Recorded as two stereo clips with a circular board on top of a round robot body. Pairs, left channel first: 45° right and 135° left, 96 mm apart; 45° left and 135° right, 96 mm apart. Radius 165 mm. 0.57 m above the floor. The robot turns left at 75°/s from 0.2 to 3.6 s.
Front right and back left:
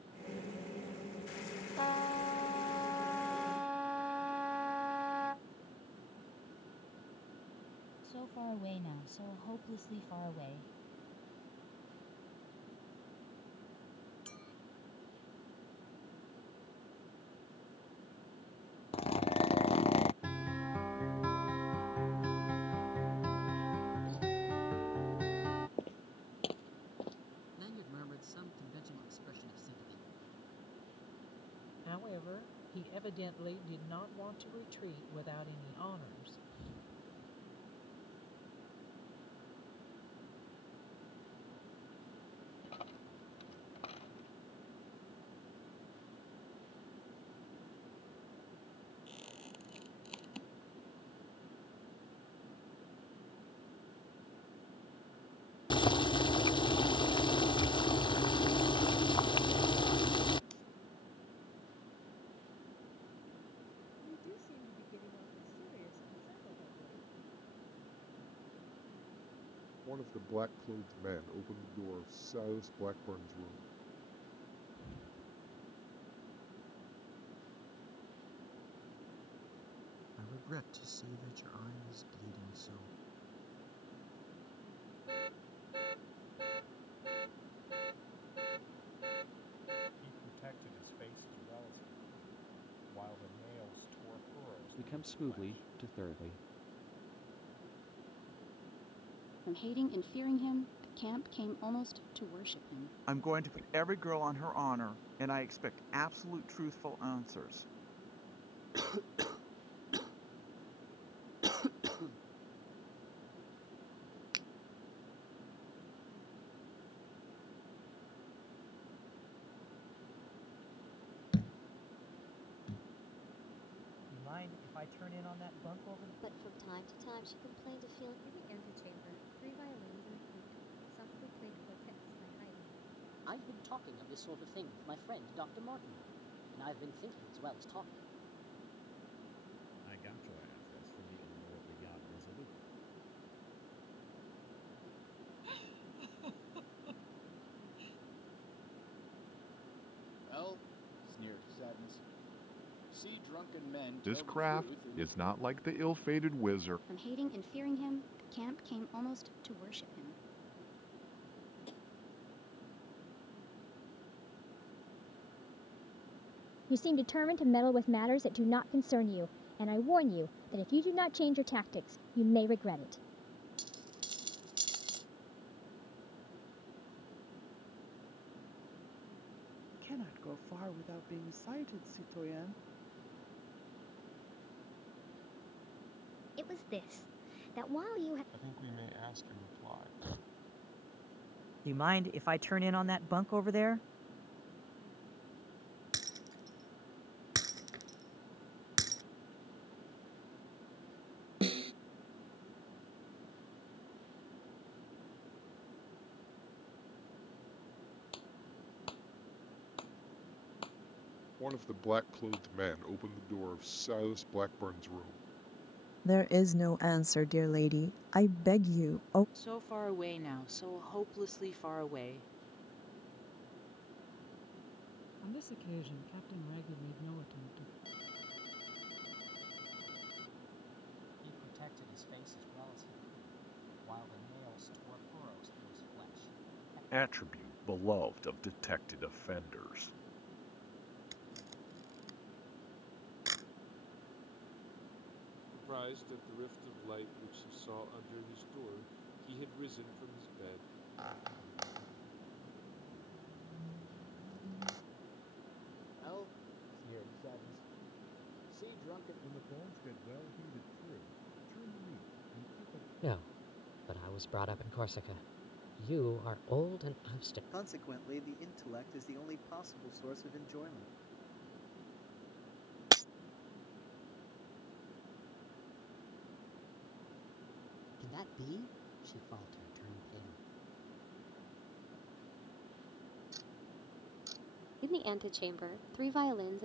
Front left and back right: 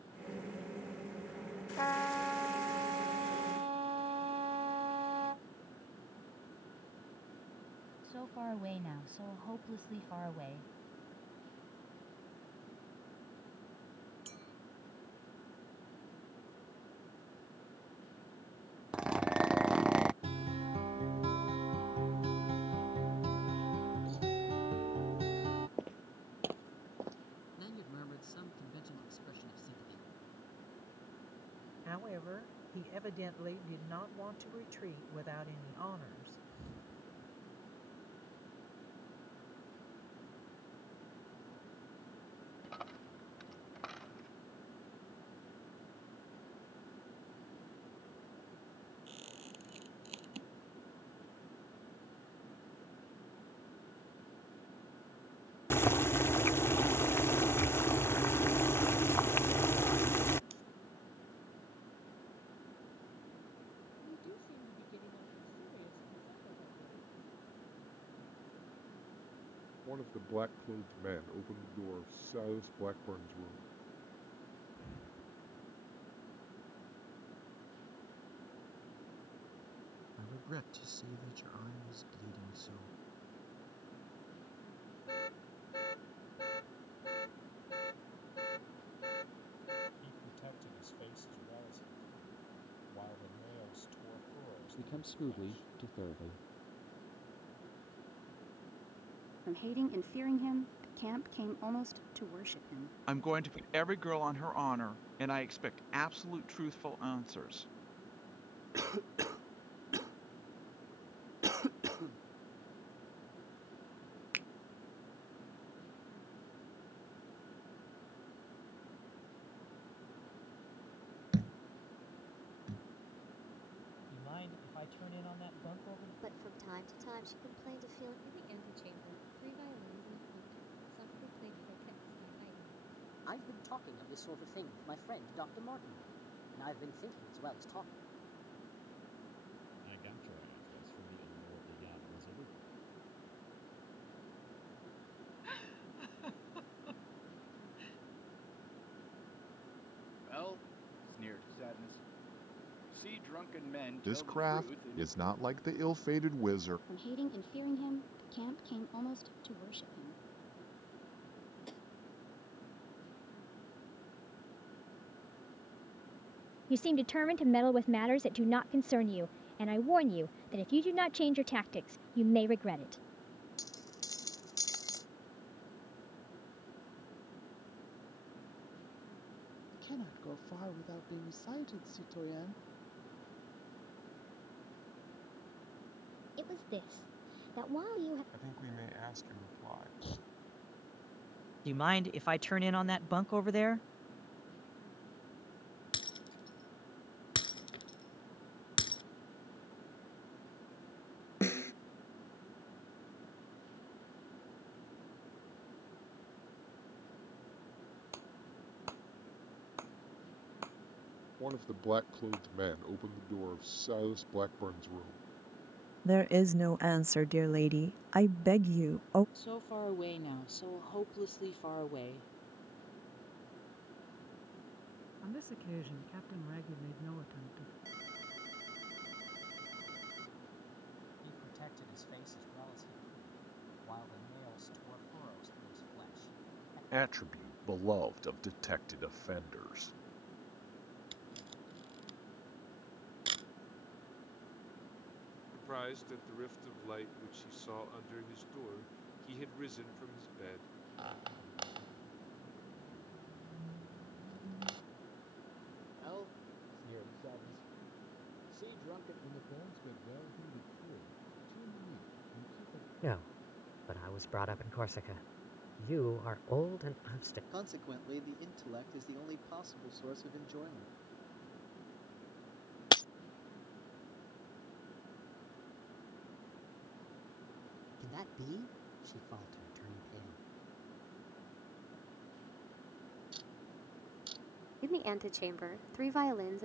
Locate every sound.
1.8 s a trumpet: 10° right; by 5.5 s 150° right
8.0 s a woman speaking: 60° right
14.2 s a clink: 125° right
18.9 s a zipper: 55° right
20.2 s a guitar: 150° right
25.8 s footsteps: 50° right; by 27.2 s 75° right
27.6 s a man speaking: 90° left
31.9 s a woman speaking: 75° right
36.5 s a thud: 75° right
42.6 s a dropped coin: 40° right
49.1 s a squeak: 125° right
55.7 s boiling: 20° right
60.5 s scissors: 125° right
64.0 s a woman speaking: 15° left
69.9 s a man speaking: 165° left
74.8 s a thud: 20° right
80.2 s a man speaking: straight behind
85.1 s an alarm: 95° left
90.0 s a man speaking: 25° left
94.8 s a man speaking: 40° left
99.5 s a woman speaking: 75° right
103.1 s a woman speaking: 150° left
108.7 s a cough: 175° left
114.3 s a finger snap: 160° left
121.3 s a thud: 85° right
124.1 s a man speaking: 70° left
126.2 s a woman speaking: 80° right
128.2 s a woman speaking: 105° right
133.3 s a man speaking: 95° left
139.8 s a man speaking: 105° right
145.4 s a giggle: 125° left
150.3 s a man speaking: 25° right
154.1 s a man speaking: 160° right
156.9 s a woman speaking: 50° left
161.7 s tapping: 40° right
166.7 s a woman speaking: 35° right
173.6 s a dropped coin: 100° left
179.7 s a woman speaking: 75° left
186.4 s a woman speaking: 135° right
188.3 s a man speaking: 170° left
190.0 s tearing paper: 65° left
191.7 s a man speaking: 120° left
195.9 s breaking glass: 80° left
201.4 s a snare drum: 110° left
208.1 s a clap: 70° right
211.4 s a man speaking: 135° right
216.1 s a woman speaking: 80° right
219.3 s a woman speaking: 40° left
225.2 s a woman speaking: 65° right
227.8 s a ringtone: 80° right
231.2 s a man speaking: 95° left
236.9 s a man speaking: 100° right
241.1 s a camera shutter: 170° right
245.5 s a man speaking: 130° left
251.0 s a squeak: 175° right
256.0 s a man speaking: 90° right
259.2 s a man speaking: 20° left
263.0 s a man speaking: 20° right
267.5 s a man speaking: 100° right
272.9 s breaking glass: 85° left
278.0 s a man speaking: 85° right
283.3 s ticking: 170° right
284.8 s a woman speaking: 165° left